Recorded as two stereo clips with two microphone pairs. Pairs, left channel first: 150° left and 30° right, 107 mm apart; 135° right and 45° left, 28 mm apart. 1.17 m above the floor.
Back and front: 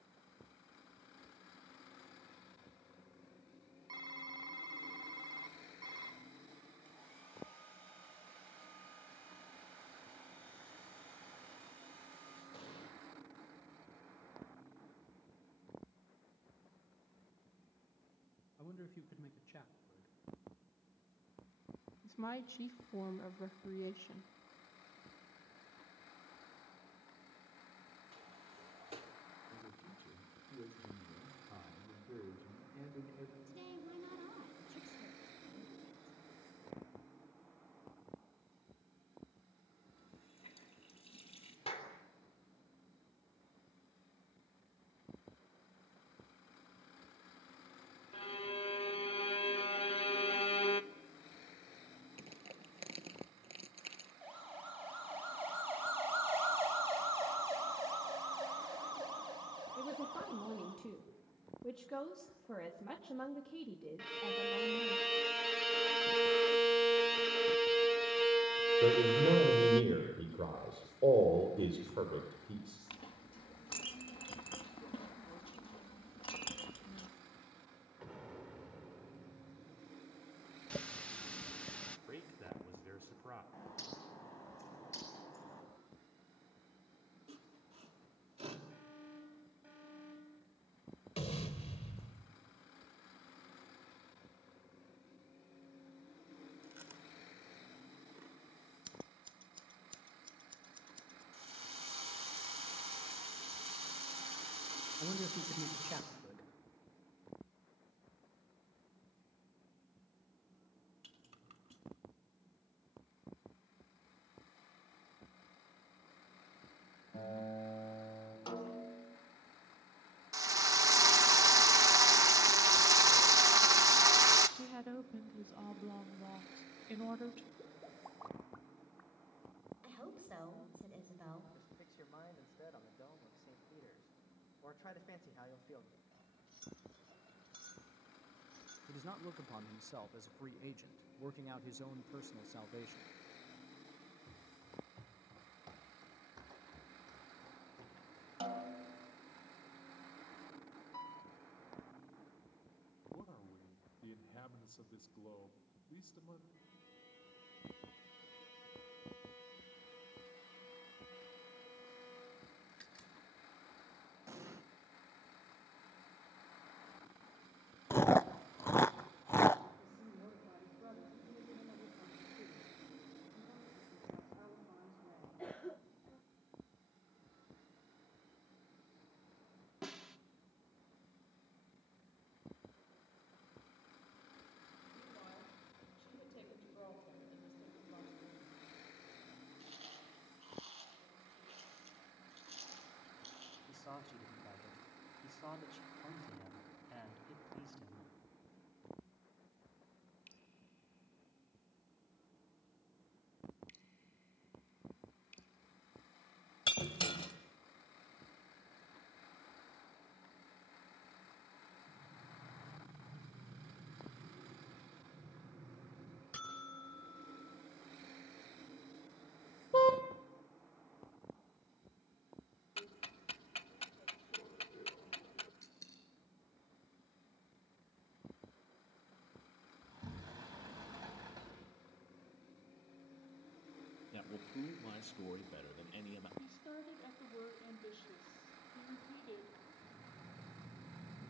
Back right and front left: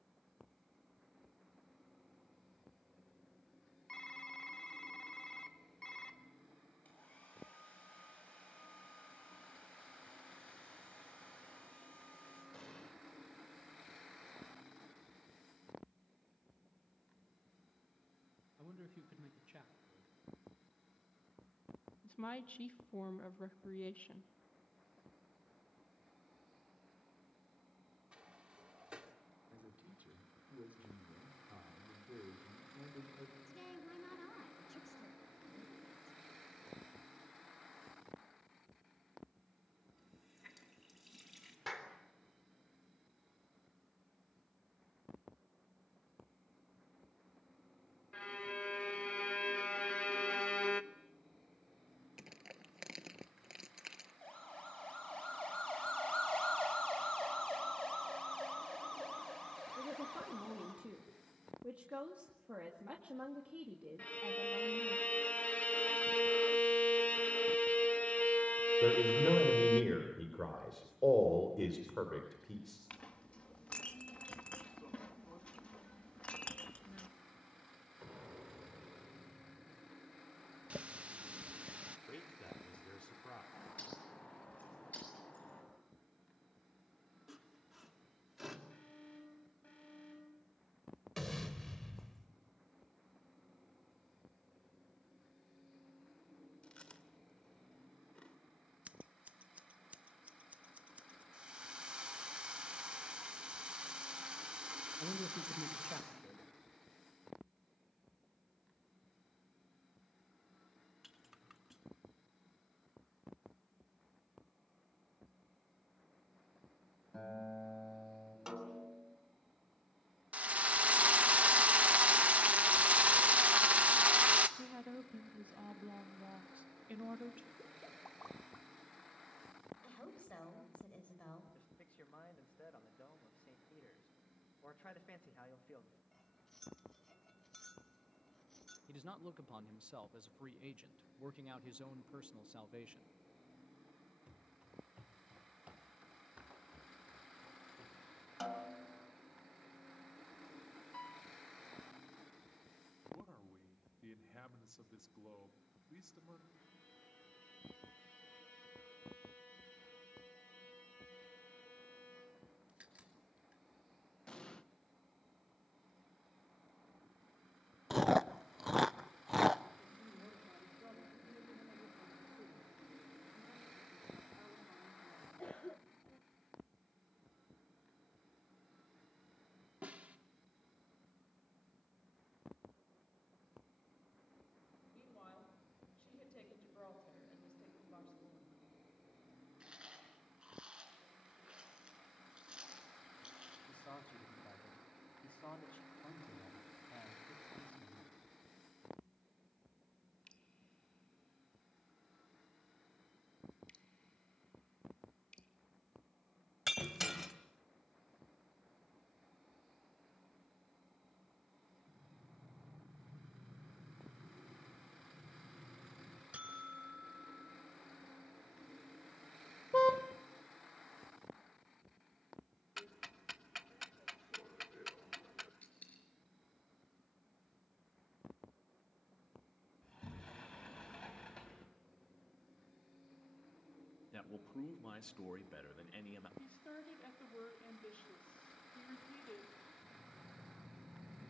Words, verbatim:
I wonder if you could make a chat. It's my chief form of recreation. Today, why not I, trickster? Which goes for as much among the katydids as among men. There is no enemy near, he cries. All is perfect peace. Great, that was their surprise. I wonder if you could make a chat. He had opened his oblong box in order to... I hope so, said Isabel. Just fix your mind instead on the dome of Saint Peter's. Or try to fancy how you'll feel. He does not look upon himself as a free agent, working out his own personal salvation. What are we, the inhabitants of this globe, least among... Brother who lives in another part of the city and wants to see about Alafon's land. Meanwhile, she had taken Gibraltar and was taking Barcelona. He saw she didn't like it. He saw that she clung to him, and it pleased him. That will prove my story better than any amount. He started at the word ambitious. He repeated,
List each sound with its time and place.
3.9 s typing on a keyboard: 75° right, 1.6 m
6.8 s a hair dryer: 135° right, 7 m
12.5 s an explosion: 170° left, 1.6 m
18.6 s a man speaking: 90° left, 1.2 m
22.0 s a woman speaking: 150° right, 1.0 m
28.1 s a sliding door: 5° right, 2 m
29.5 s a man speaking: 45° left, 4.5 m
33.5 s a woman speaking: 55° right, 1.8 m
40.0 s a running tap: 130° left, 5.5 m
41.7 s a clap: 135° left, 4 m
48.1 s a violin: 170° left, 0.9 m
52.2 s crushing: 25° right, 1.0 m
54.2 s a siren: 105° right, 9 m; by 60.8 s 65° right, 6 m
59.8 s a woman speaking: 70° left, 2 m
64.0 s a violin: 115° right, 1.1 m
68.8 s a man speaking: 60° right, 3.5 m
72.9 s a clink: 175° right, 1.2 m
78.0 s an explosion: 55° left, 2 m
80.7 s a running tap: 75° left, 0.6 m
82.1 s a man speaking: 100° right, 2.5 m
83.5 s a bird: 145° right, 8.5 m
87.3 s sawing: 40° right, 3 m
88.7 s an alarm: 105° right, 9 m
91.2 s an explosion: 145° left, 2.5 m
96.6 s chewing: 95° right, 1.9 m
98.8 s scissors: 15° left, 0.5 m
101.3 s a drill: 10° right, 7 m
105.0 s a man speaking: 110° right, 1.7 m
111.0 s a rattle: 35° right, 2.0 m
117.1 s a guitar: 160° left, 6.5 m
118.5 s a snare drum: 110° left, 3 m
120.3 s a drill: 30° left, 1.1 m
124.6 s a woman speaking: 50° left, 1.4 m
127.6 s a pop: 125° right, 2.5 m
129.8 s a woman speaking: 105° right, 5 m
131.5 s a man speaking: 155° right, 1.8 m
136.1 s cutlery clinking: 65° right, 1.8 m
138.9 s a man speaking: 25° left, 0.5 m
144.3 s running footsteps: 15° left, 1.9 m; by 148.3 s 25° left, 4.5 m
148.4 s a snare drum: 50° right, 2 m
150.9 s a piano: 155° right, 2 m
153.1 s a man speaking: 115° left, 1.5 m
156.5 s a violin: 140° right, 9 m
162.7 s a crack: 75° left, 3 m
164.3 s an explosion: 90° right, 0.8 m
167.9 s chewing: 110° left, 0.5 m
169.8 s a woman speaking: 20° left, 3.5 m
175.4 s a cough: 135° right, 0.7 m
179.8 s a snare drum: 60° left, 1.4 m
184.9 s a woman speaking: straight behind, 6.5 m
189.6 s chewing: 10° right, 6 m
193.7 s a man speaking: 120° right, 2.5 m
200.3 s dripping: 145° right, 1.1 m
206.7 s breaking glass: 120° left, 2.5 m
211.9 s breathing: 5° right, 0.9 m
216.3 s a buzzer: 75° left, 7.5 m
219.7 s a car horn: straight behind, 2.5 m
222.8 s ticking: 130° left, 1.0 m
225.6 s a dropped coin: 150° right, 3.5 m
229.8 s a sliding door: 80° right, 4 m
234.1 s a man speaking: 160° left, 1.7 m
236.4 s a woman speaking: 170° right, 2.5 m
239.8 s breathing: 65° left, 8 m